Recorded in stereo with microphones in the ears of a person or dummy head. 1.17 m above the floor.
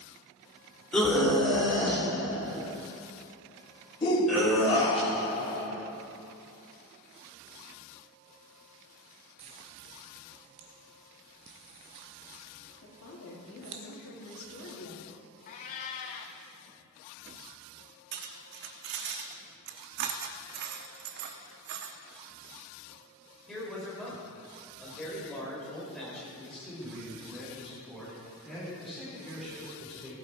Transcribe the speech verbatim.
Here was her boat, a very large, old-fashioned, steam-used measure support, and the second airship was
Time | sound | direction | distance
0.9 | a scream | 10° left (ahead or behind) | 3 m
4.0 | a shout | 25° left (ahead or behind) | 1.5 m
9.4 | frying | 25° right (ahead or behind) | 0.5 m
12.8 | a woman speaking | 70° left (ahead or behind) | 3 m
15.5 | a cat meowing | 35° left (ahead or behind) | 0.8 m
18.1 | cutlery clinking | 50° right (ahead or behind) | 1.1 m
23.5 | a man speaking | 10° left (ahead or behind) | 4 m
26.4 | a man speaking | 5° left (ahead or behind) | 4 m